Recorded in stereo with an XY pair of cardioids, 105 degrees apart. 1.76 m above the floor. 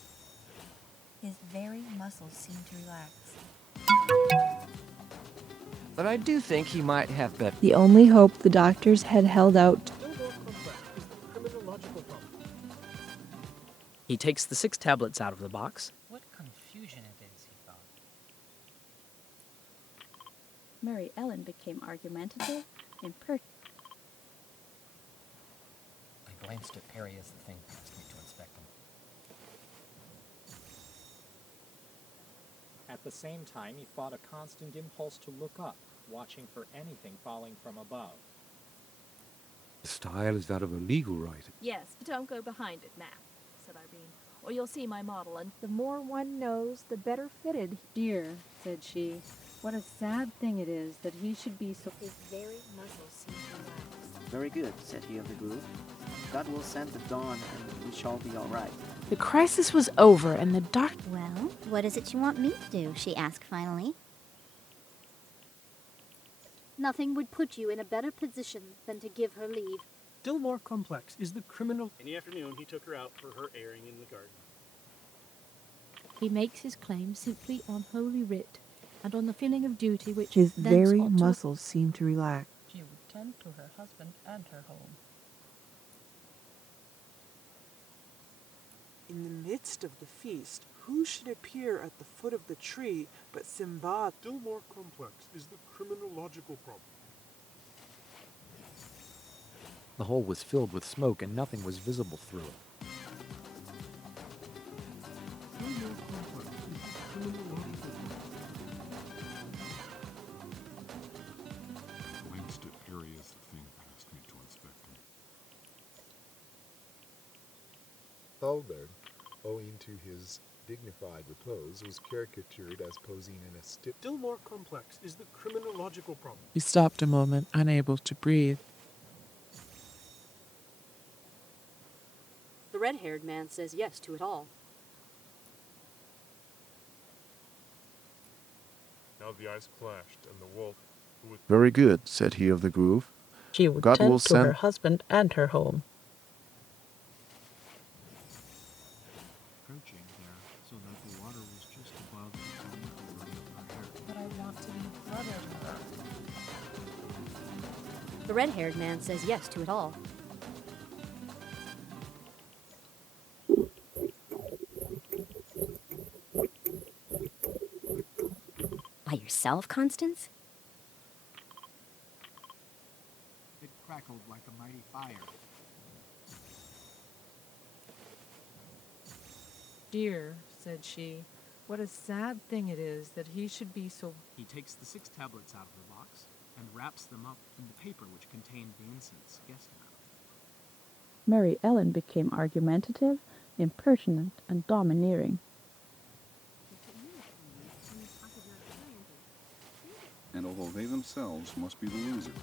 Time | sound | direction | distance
1.2 | a woman speaking | 35° left | ?
3.9 | an alarm | 30° right | ?
6.0 | a woman speaking | 40° right | ?
7.6 | a woman speaking | 45° right | ?
10.0 | a man speaking | 50° right | ?
14.1 | a man speaking | 35° left | ?
16.1 | a man speaking | 45° right | ?
20.8 | a woman speaking | 65° left | ?
22.4 | a snare drum | 70° left | ?
26.3 | a man speaking | 45° left | ?
32.9 | a man speaking | 5° left | ?
39.8 | a man speaking | 15° right | ?
41.6 | a woman speaking | 15° left | ?
45.6 | a woman speaking | 15° right | ?
48.0 | a woman speaking | 15° left | ?
52.0 | a woman speaking | 45° left | ?
54.3 | a man speaking | 20° left | ?
59.1 | a woman speaking | 30° left | ?
61.0 | a woman speaking | 55° right | ?
66.8 | a woman speaking | 15° left | ?
70.2 | a man speaking | 35° left | ?
72.0 | a man speaking | 45° left | ?
76.2 | a woman speaking | 45° right | ?
80.3 | a woman speaking | 40° right | ?
82.7 | a woman speaking | 55° right | ?
89.1 | a woman speaking | 60° right | ?
94.2 | a man speaking | 5° right | ?
100.0 | a man speaking | 15° left | ?
105.6 | a man speaking | 45° left | ?
112.0 | a man speaking | 35° left | ?
118.4 | a man speaking | 25° left | ?
124.0 | a man speaking | 35° left | ?
126.5 | a woman speaking | 10° left | ?
132.7 | a woman speaking | 20° right | ?
139.2 | a man speaking | 60° left | ?
141.5 | a man speaking | 40° right | ?
143.5 | a woman speaking | 60° left | ?
149.7 | a man speaking | 40° left | ?
154.0 | a woman speaking | 55° left | ?
158.3 | a woman speaking | 60° right | ?
163.5 | scissors | 70° right | ?
169.1 | a woman speaking | 45° left | ?
173.6 | a man speaking | 65° left | ?
179.9 | a woman speaking | 55° left | ?
184.4 | a man speaking | 70° left | ?
191.3 | a woman speaking | 5° left | ?
196.7 | a woman speaking | 50° left | ?
200.3 | a man speaking | 5° left | ?